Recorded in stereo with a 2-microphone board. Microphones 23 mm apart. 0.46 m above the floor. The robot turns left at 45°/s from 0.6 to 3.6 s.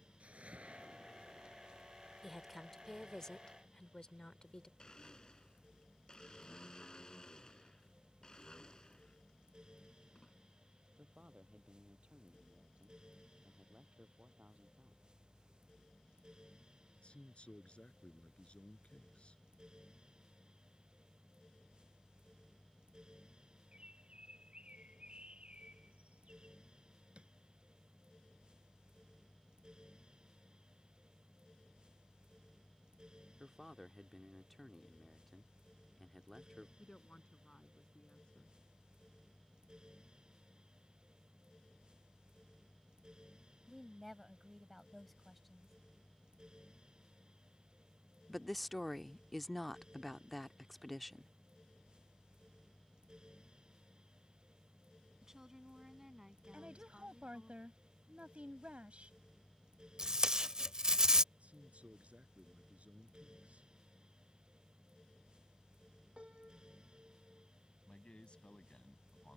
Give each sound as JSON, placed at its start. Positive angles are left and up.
{"t": 0.2, "sound": "a whoosh", "azimuth_deg": -70}
{"t": 2.2, "sound": "a woman speaking", "azimuth_deg": -160}
{"t": 4.8, "sound": "a blender", "side_deg": 45}
{"t": 11.0, "sound": "a man speaking", "side_deg": -55}
{"t": 17.0, "sound": "a man speaking", "side_deg": 50}
{"t": 23.7, "sound": "a bird", "side_deg": -65}
{"t": 27.2, "sound": "tapping", "side_deg": -50}
{"t": 33.4, "sound": "a man speaking", "side_deg": 5}
{"t": 36.8, "sound": "a woman speaking", "side_deg": 40}
{"t": 43.7, "sound": "a woman speaking", "side_deg": -5}
{"t": 48.3, "sound": "a woman speaking", "side_deg": 0}
{"t": 55.2, "sound": "a woman speaking", "side_deg": -25}
{"t": 56.5, "sound": "a woman speaking", "side_deg": -65}
{"t": 60.0, "sound": "tape being pulled", "side_deg": -25}
{"t": 61.3, "sound": "a man speaking", "side_deg": -70}
{"t": 66.2, "sound": "a piano", "side_deg": -60}
{"t": 67.9, "sound": "a man speaking", "side_deg": 45}